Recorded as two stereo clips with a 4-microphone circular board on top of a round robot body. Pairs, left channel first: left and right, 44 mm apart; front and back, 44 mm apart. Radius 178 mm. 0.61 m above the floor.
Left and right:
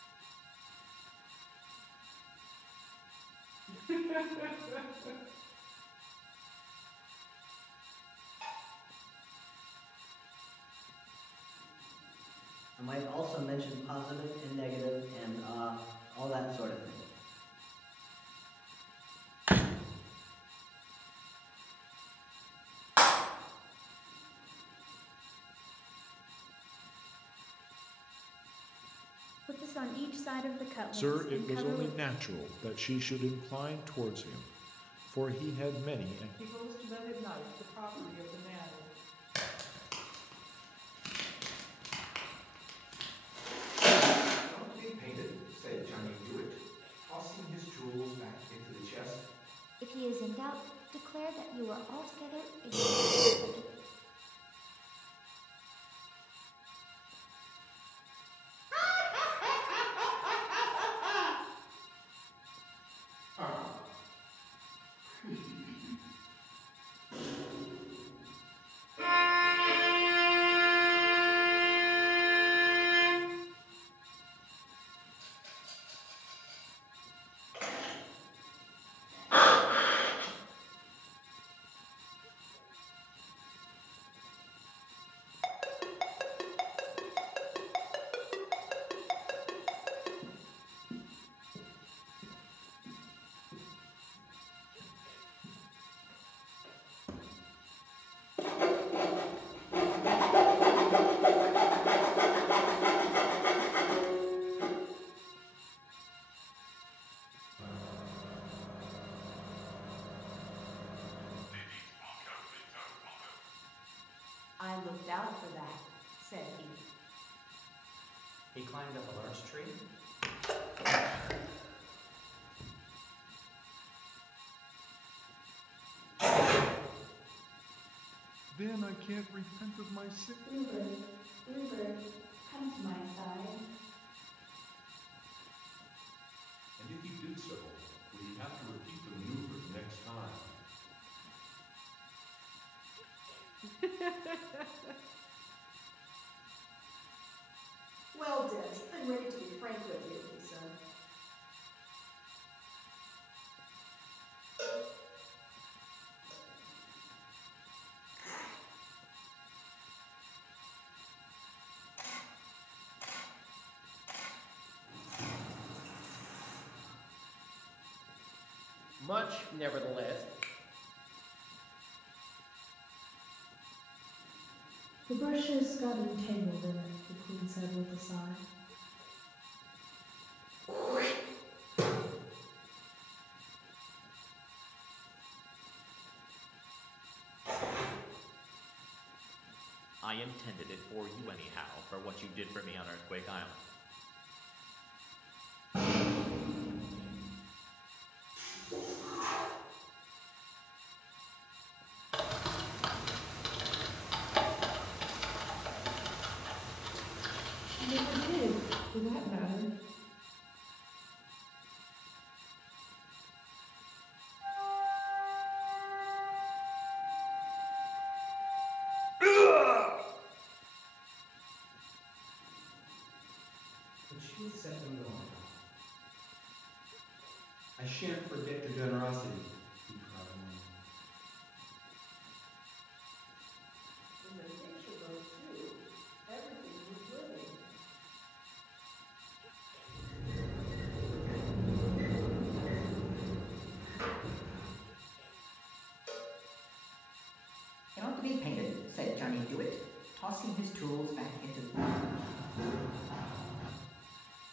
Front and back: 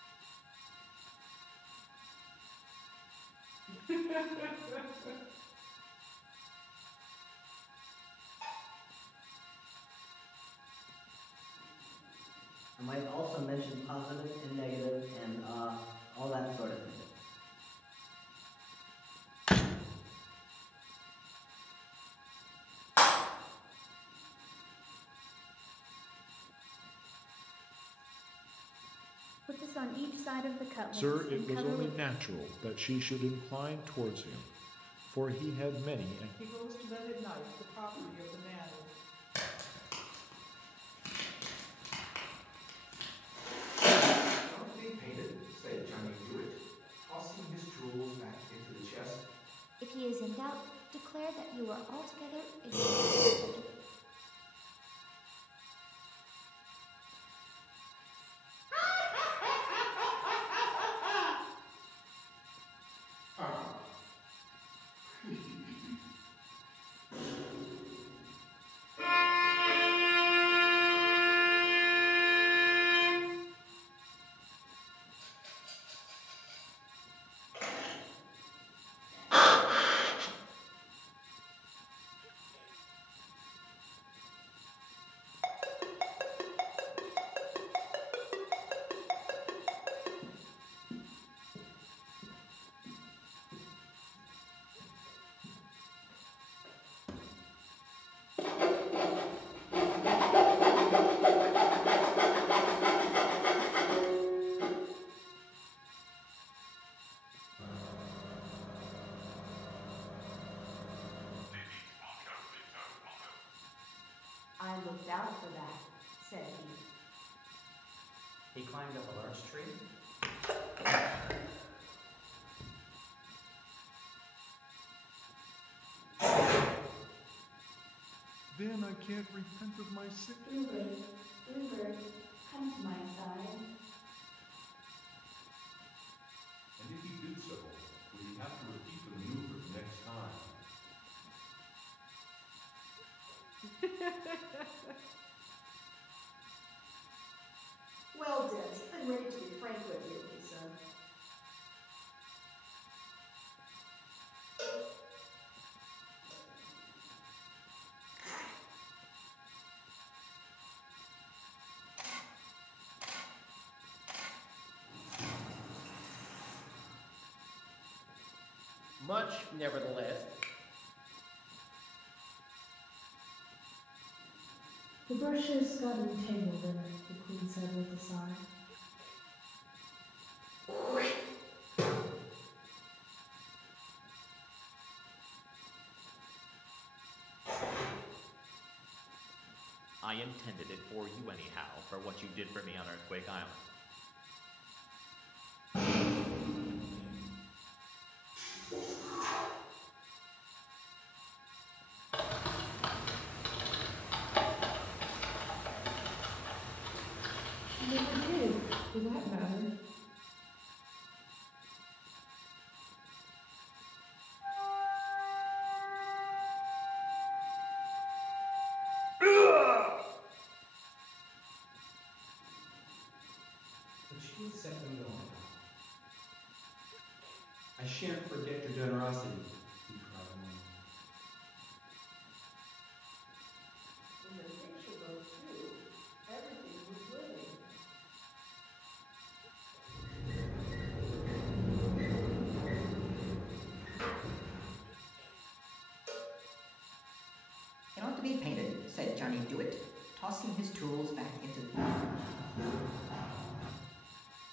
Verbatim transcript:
I might also mention positive and negative and uh, all that sort of thing. Put this on each side of the cutlass. Sir, it was only natural that she should incline towards him, for he had many. He goes to bed at night, the property of the man with "Don't be painted," said Johnny Dewett, tossing his jewels back into the chest. "If he is in doubt, declare that you are altogether ignorant." "I looked out for that," said he. He climbed up a large tree. Then I can't repent of my sin. Bluebird, Bluebird, come to my side. And if he did so, would he have to repeat the maneuver the next time? "Well, Debs, I'm ready to be frank with you," he said. Much, nevertheless. "The bushes got entangled in it," the Queen said with a sigh. "I intended it for you anyhow, for what you did for me on Earthquake Island." "She never did, for that matter." But she had set them going. "I shan't forget your generosity," he cried aloud. In the picture book, too, everything was living. "It ought to be painted," said Johnny Dewett, tossing his tools back into the...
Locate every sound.
3.7 s laughter: 100° right, 1.4 m; by 5.2 s 140° right, 1.6 m
8.4 s dishes clattering: 25° right, 2.5 m
12.8 s a man speaking: 20° right, 1.5 m
19.5 s a door slam: 65° right, 0.5 m
23.0 s breaking glass: 45° right, 2.5 m
29.5 s a woman speaking: 155° left, 0.7 m
30.9 s a man speaking: 155° left, 0.6 m
36.4 s a woman speaking: 60° right, 1.2 m
37.9 s a whoosh: 110° right, 2.5 m
39.4 s a crack: 5° left, 1.1 m
44.5 s a man speaking: 60° right, 3 m
49.8 s a woman speaking: 125° right, 0.8 m
52.7 s breathing: straight ahead, 0.7 m
58.7 s laughter: 20° right, 1.1 m
63.4 s laughter: 80° right, 2.5 m
67.1 s a rattle: 5° right, 1.9 m
69.0 s a violin: 45° right, 3 m
75.2 s a rattle: 85° right, 2.5 m
77.5 s a squeak: 30° right, 3 m
79.3 s breathing: 105° left, 0.9 m
85.4 s a ringtone: 175° left, 0.7 m
90.2 s footsteps: 165° left, 0.6 m; by 96.8 s straight ahead, 3.5 m
97.1 s a thud: 95° right, 0.6 m
98.4 s sawing: 50° left, 0.9 m
103.9 s a piano: 15° right, 2.5 m
107.6 s a microwave: 30° right, 2 m
111.5 s whispering: 145° left, 1.2 m
114.6 s a woman speaking: 5° right, 1.4 m
118.5 s a man speaking: 160° right, 1.2 m
120.2 s a sneeze: 175° left, 0.9 m
126.2 s tearing paper: 5° left, 3 m
128.5 s a man speaking: 45° right, 0.6 m
130.4 s a woman speaking: 40° right, 2.5 m
136.8 s a man speaking: 10° left, 1.4 m
143.6 s laughter: 30° right, 0.6 m
148.1 s a woman speaking: 145° right, 1.3 m
154.6 s a cowbell: 120° right, 2 m
158.2 s a zipper: 120° left, 1.3 m
162.0 s a camera shutter: 125° left, 0.8 m
164.9 s keys jangling: 70° right, 1.6 m
169.0 s a man speaking: 140° right, 0.9 m
170.4 s a finger snap: 45° left, 0.5 m
175.1 s a woman speaking: 10° right, 0.9 m
180.7 s throat clearing: 60° right, 0.9 m
187.4 s tearing paper: 45° right, 0.6 m
190.0 s a man speaking: 140° left, 0.7 m
195.7 s a rattle: 50° right, 0.8 m
198.4 s a toilet flushing: 115° right, 2 m
202.1 s a bird: 15° right, 1.0 m
207.8 s a woman speaking: 150° left, 1.0 m
214.4 s a flute: 40° right, 0.6 m
219.2 s a scream: 175° left, 0.7 m
224.1 s a man speaking: 105° right, 2.5 m
227.8 s a man speaking: 115° right, 1.6 m
234.2 s a woman speaking: 110° right, 2 m
239.9 s a sliding door: 100° right, 1.2 m
246.1 s a cowbell: 150° left, 0.7 m
248.0 s a man speaking: 120° left, 1.4 m
251.7 s running footsteps: 65° right, 2 m; by 253.7 s 30° right, 3 m